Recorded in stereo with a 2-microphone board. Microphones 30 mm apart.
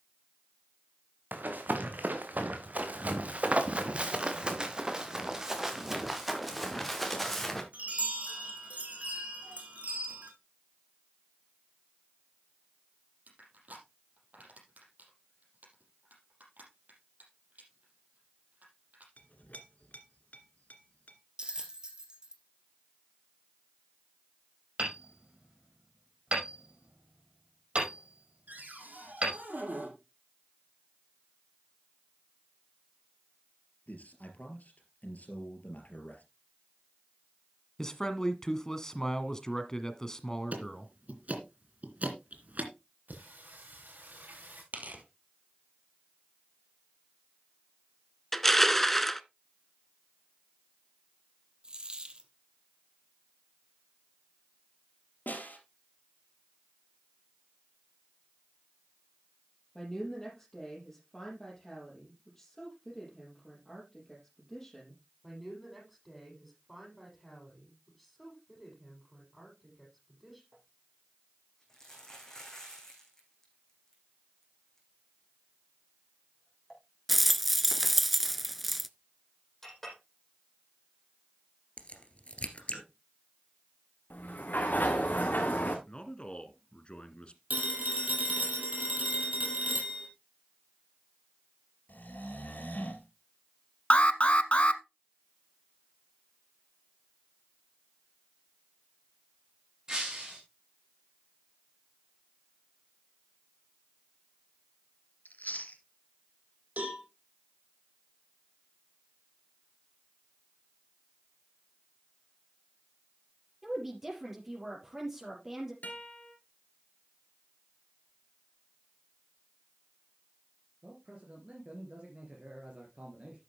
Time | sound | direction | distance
1.3 | running footsteps | 80° right | 3 m
7.7 | a chime | 45° right (ahead or behind) | 3 m
13.3 | crushing | 65° right (ahead or behind) | 6 m
19.2 | a clink | 55° left (ahead or behind) | 1.8 m
21.4 | a bell | 25° right (ahead or behind) | 2.5 m
24.8 | hammering | 35° right (ahead or behind) | 5.5 m
28.5 | a cupboard door | 70° right (ahead or behind) | 6 m
33.9 | a man speaking | 60° left (ahead or behind) | 3.5 m
37.8 | a man speaking | 20° left (ahead or behind) | 1.5 m
40.5 | ticking | 55° right (ahead or behind) | 2.5 m
43.1 | singing | 70° right (ahead or behind) | 4.5 m
44.7 | tearing paper | 55° right (ahead or behind) | 2 m
48.3 | crushing | 5° left (ahead or behind) | 0.5 m
51.6 | a dropped coin | 25° right (ahead or behind) | 1.3 m
55.3 | a snare drum | 70° left (ahead or behind) | 4.5 m
59.8 | a woman speaking | 5° left (ahead or behind) | 5 m
65.2 | a woman speaking | centre (ahead or behind) | 7.5 m
70.5 | crumpling | 20° left (ahead or behind) | 4 m
77.1 | a rattle | 5° right (ahead or behind) | 0.5 m
79.6 | a clink | 15° left (ahead or behind) | 5.5 m
81.8 | a crack | 45° left (ahead or behind) | 2.0 m
84.1 | a sliding door | 65° left (ahead or behind) | 2.5 m
85.9 | a man speaking | 35° left (ahead or behind) | 1.7 m
87.5 | a phone ringing | 60° right (ahead or behind) | 3 m
91.9 | snoring | 70° left (ahead or behind) | 1.6 m
93.9 | an alarm | 45° left (ahead or behind) | 0.9 m
99.9 | breaking glass | 20° right (ahead or behind) | 4 m
105.2 | chewing | 60° left (ahead or behind) | 2.5 m
106.8 | a cowbell | 55° right (ahead or behind) | 7.5 m
113.6 | a woman speaking | 15° right (ahead or behind) | 5.5 m
115.8 | a guitar | 60° left (ahead or behind) | 3 m
120.8 | a man speaking | 35° right (ahead or behind) | 3 m